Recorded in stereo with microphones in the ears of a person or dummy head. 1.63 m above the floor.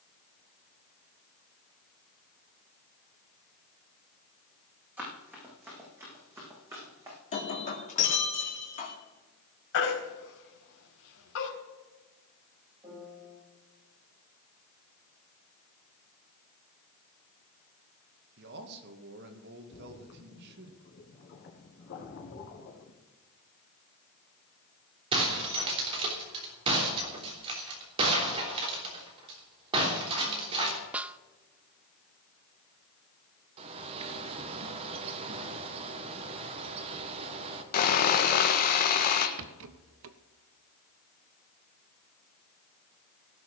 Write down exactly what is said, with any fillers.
He also wore an old velveteen shoe.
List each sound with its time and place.
5.0 s running footsteps: 20° right (ahead or behind), 6 m; by 7.2 s 30° right (ahead or behind), 6.5 m
7.3 s breaking glass: 50° left (ahead or behind), 2.5 m
9.7 s a baby crying: 70° left (ahead or behind), 4 m
12.8 s a piano: 35° right (ahead or behind), 8 m
18.4 s a man speaking: 70° right (ahead or behind), 2.0 m
19.7 s a splash: 55° left (ahead or behind), 3 m
25.1 s breaking glass: 40° right (ahead or behind), 3 m
30.9 s a snare drum: 15° right (ahead or behind), 0.6 m
33.6 s a bird: 40° right (ahead or behind), 1.5 m
37.7 s sawing: 60° left (ahead or behind), 1.5 m
39.4 s a rattle: 85° right, 0.8 m